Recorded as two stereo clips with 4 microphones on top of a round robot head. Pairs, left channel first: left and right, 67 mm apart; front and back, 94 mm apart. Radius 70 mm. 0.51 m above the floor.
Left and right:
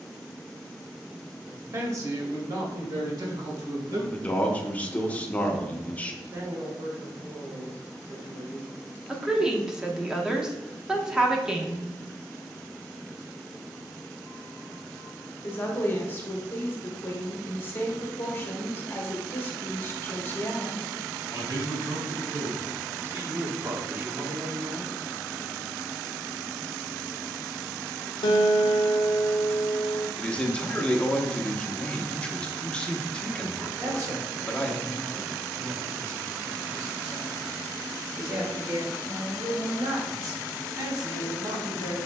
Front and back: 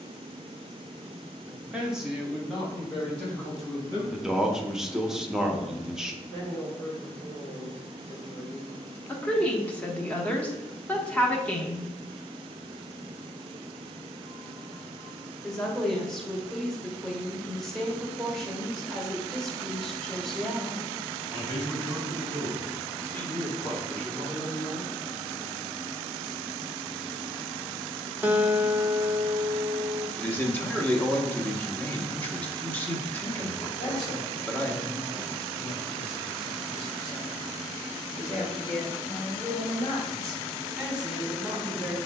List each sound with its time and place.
1.5 s a man speaking: 120° right, 0.9 m; by 4.0 s 75° right, 2.5 m
4.1 s a man speaking: 105° left, 0.7 m
6.2 s a woman speaking: 45° right, 1.8 m
9.1 s a woman speaking: 35° right, 0.8 m
15.4 s a woman speaking: 85° left, 1.3 m
21.3 s a man speaking: 60° right, 2.5 m
23.0 s a woman speaking: 65° right, 1.1 m
28.2 s a guitar: 105° left, 0.5 m
30.2 s a man speaking: 40° left, 0.9 m
33.8 s a man speaking: 80° right, 2.0 m
40.5 s a man speaking: 95° right, 1.8 m